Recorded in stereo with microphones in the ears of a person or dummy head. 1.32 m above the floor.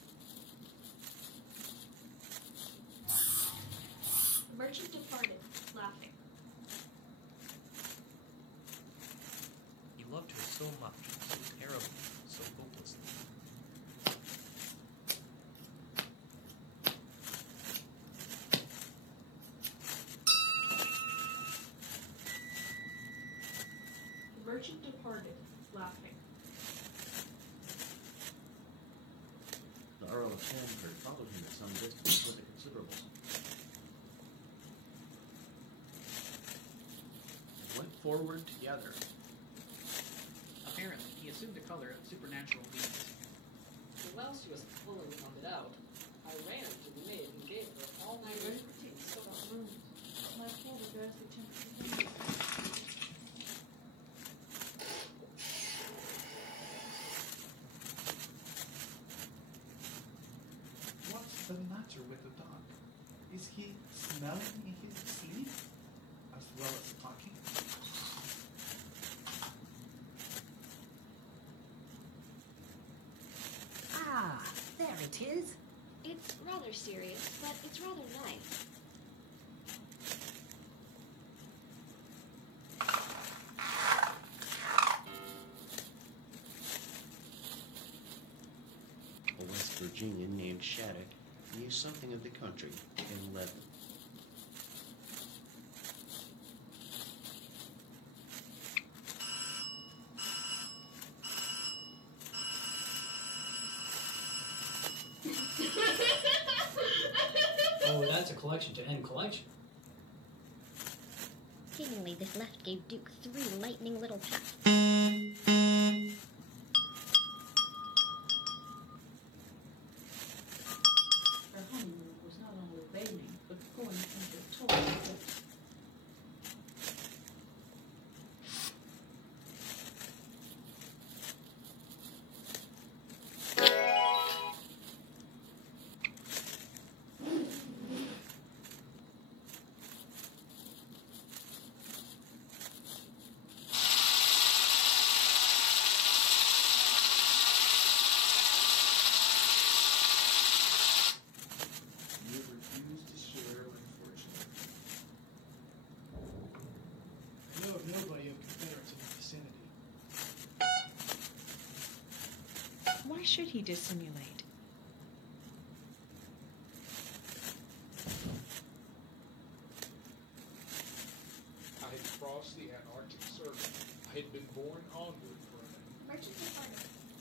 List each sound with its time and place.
3.0 s a scream: 20° right (ahead or behind), 4.5 m
4.5 s a woman speaking: 75° right (ahead or behind), 2.0 m
10.0 s a man speaking: 70° left (ahead or behind), 0.8 m
14.1 s scissors: 15° right (ahead or behind), 0.7 m
20.3 s a bell: 55° right (ahead or behind), 3.5 m
22.2 s a flute: 50° right (ahead or behind), 2.5 m
24.4 s a woman speaking: 25° right (ahead or behind), 3 m
30.0 s a man speaking: 80° right, 0.8 m
32.0 s a clunk: 20° right (ahead or behind), 1.1 m
37.6 s a man speaking: 75° right (ahead or behind), 1.0 m
40.6 s a man speaking: 5° left (ahead or behind), 1.2 m
44.0 s a man speaking: 20° right (ahead or behind), 4 m
48.2 s a woman speaking: 45° right (ahead or behind), 2.5 m
51.8 s crumpling: 10° left (ahead or behind), 0.7 m
54.8 s a camera shutter: 55° right (ahead or behind), 4 m
61.0 s a man speaking: 30° right (ahead or behind), 2.5 m
67.7 s a squeak: 20° right (ahead or behind), 1.6 m
73.9 s a man speaking: 55° right (ahead or behind), 0.9 m
76.0 s a woman speaking: 30° left (ahead or behind), 1.3 m
82.8 s a zipper: 20° right (ahead or behind), 0.6 m
85.1 s a piano: 50° right (ahead or behind), 2 m
89.3 s a man speaking: 35° right (ahead or behind), 1.2 m
93.0 s a microwave: 40° left (ahead or behind), 1.8 m
99.2 s a doorbell: 10° right (ahead or behind), 1.5 m
105.2 s laughter: 10° right (ahead or behind), 3 m
107.8 s a man speaking: 25° right (ahead or behind), 4.5 m
111.8 s a woman speaking: centre (ahead or behind), 0.5 m
114.7 s an alarm: 55° right (ahead or behind), 0.9 m
116.7 s a bell: 10° left (ahead or behind), 0.6 m
121.5 s a woman speaking: 20° right (ahead or behind), 4 m
124.7 s a door slam: 25° right (ahead or behind), 4.5 m
128.4 s a whoosh: 60° left (ahead or behind), 0.7 m
133.6 s a chime: 25° left (ahead or behind), 0.7 m
137.2 s a whoosh: 30° right (ahead or behind), 1.6 m
143.7 s a drill: 30° left (ahead or behind), 0.8 m
152.1 s a man speaking: 55° right (ahead or behind), 1.2 m
156.1 s a splash: 10° right (ahead or behind), 1.6 m
157.5 s a man speaking: 70° right (ahead or behind), 1.8 m
160.6 s a doorbell: 45° right (ahead or behind), 0.6 m
163.0 s a woman speaking: 40° left (ahead or behind), 0.6 m
168.0 s a thud: 30° right (ahead or behind), 1.3 m
171.8 s a man speaking: 5° left (ahead or behind), 3 m
176.0 s a woman speaking: 65° right (ahead or behind), 1.7 m